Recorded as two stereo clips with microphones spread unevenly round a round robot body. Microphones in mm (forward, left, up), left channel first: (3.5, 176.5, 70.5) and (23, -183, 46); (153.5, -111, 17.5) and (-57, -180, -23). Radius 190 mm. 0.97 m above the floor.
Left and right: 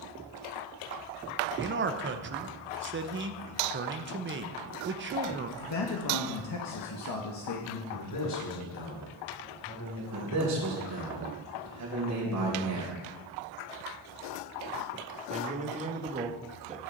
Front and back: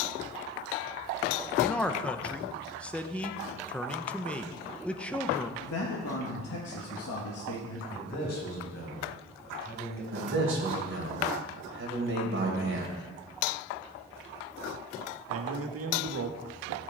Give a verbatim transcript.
In our country, said he, turning to me, the children. Men had run to Texas who saw the statement that this was a bill. That this was a bill. Heaven made by man. And we at the end of the book,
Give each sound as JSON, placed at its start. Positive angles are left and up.
{"t": 1.6, "sound": "a man speaking", "azimuth_deg": -80, "distance_m": 0.8}
{"t": 5.6, "sound": "a man speaking", "azimuth_deg": 50, "distance_m": 1.1}
{"t": 7.9, "sound": "a man speaking", "azimuth_deg": 50, "distance_m": 3.5}
{"t": 10.1, "sound": "a man speaking", "azimuth_deg": -135, "distance_m": 4.0}
{"t": 15.3, "sound": "a man speaking", "azimuth_deg": -160, "distance_m": 1.1}